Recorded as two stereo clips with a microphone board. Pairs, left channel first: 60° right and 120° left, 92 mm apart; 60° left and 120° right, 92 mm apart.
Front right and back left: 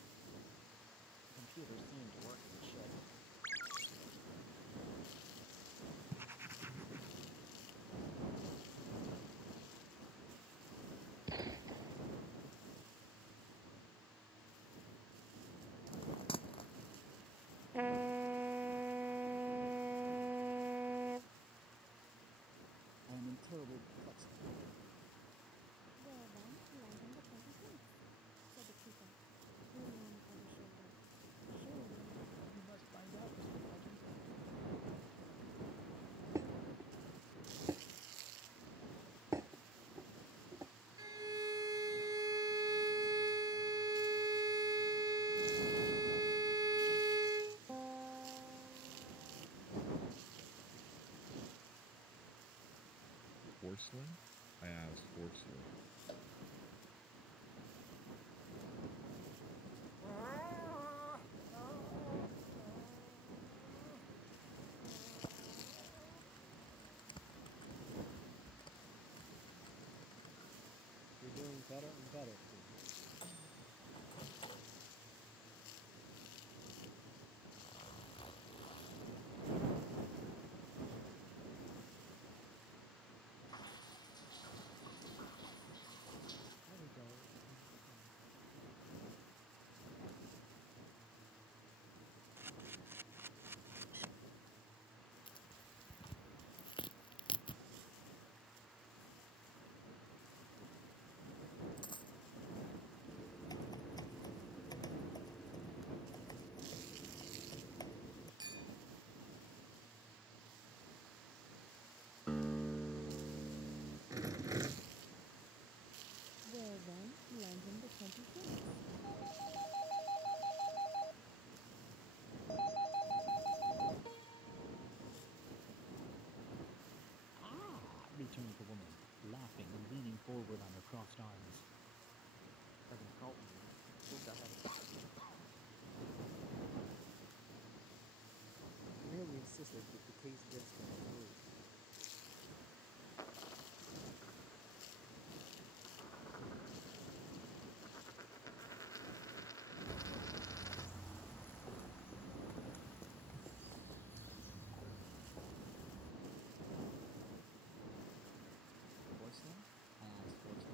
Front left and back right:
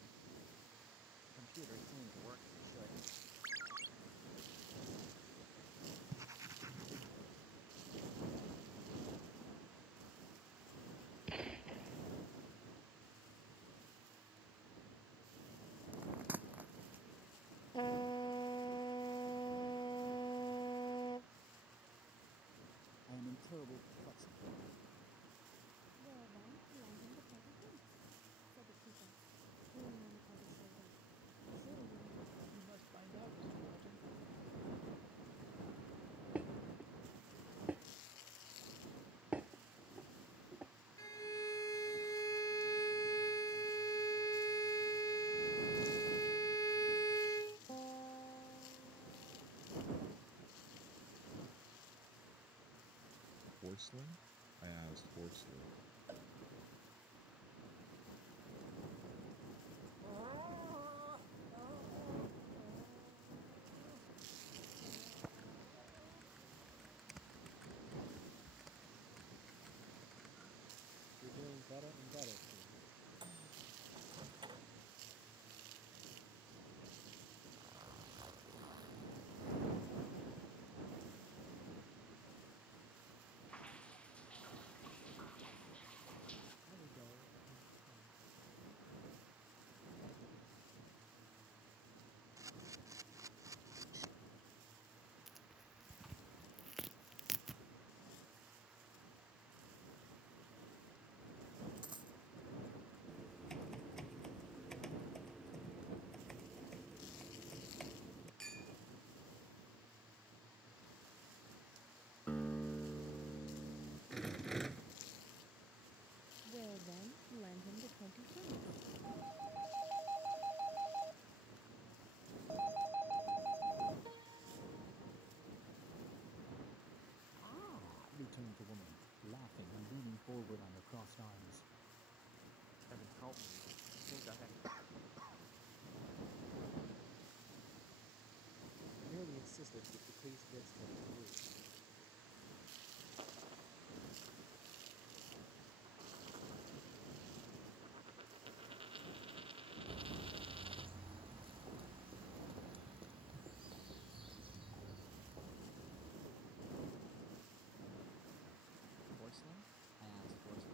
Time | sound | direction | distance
1.3 | a man speaking | 65° right | ?
3.4 | a ringtone | 100° right | ?
6.1 | writing | 175° right | ?
11.3 | a gunshot | 160° left | ?
15.9 | a bell | 50° right | ?
17.7 | a trumpet | 55° left | ?
23.1 | a man speaking | 90° left | ?
26.0 | a woman speaking | 170° right | ?
32.5 | a man speaking | 100° right | ?
36.4 | dishes clattering | 170° left | ?
41.0 | a violin | 90° left | ?
47.7 | a guitar | 45° left | ?
53.6 | a man speaking | 130° right | ?
56.1 | a cowbell | 60° right | ?
60.0 | crying | 135° right | ?
65.2 | typing on a keyboard | 30° right | ?
71.2 | a man speaking | 140° right | ?
73.2 | a microwave | 85° right | ?
77.5 | a zipper | 75° right | ?
83.5 | dripping | 15° right | ?
86.7 | a man speaking | 10° right | ?
92.4 | a camera shutter | 175° right | ?
95.3 | tearing paper | 30° right | ?
101.8 | a dropped coin | 90° right | ?
103.1 | typing on a keyboard | 25° right | ?
108.4 | a clink | 145° left | ?
112.3 | a guitar | 10° left | ?
114.1 | a rattle | 145° left | ?
116.4 | a woman speaking | 135° left | ?
119.0 | a phone ringing | 50° right | ?
124.0 | a piano | 85° right | ?
127.4 | a man speaking | 20° left | ?
132.9 | a woman speaking | 20° right | ?
134.6 | a cough | 70° right | ?
139.0 | a man speaking | 175° right | ?
143.2 | a dropped coin | 115° right | ?
149.9 | a bird | 125° right | ?
159.2 | a man speaking | 155° left | ?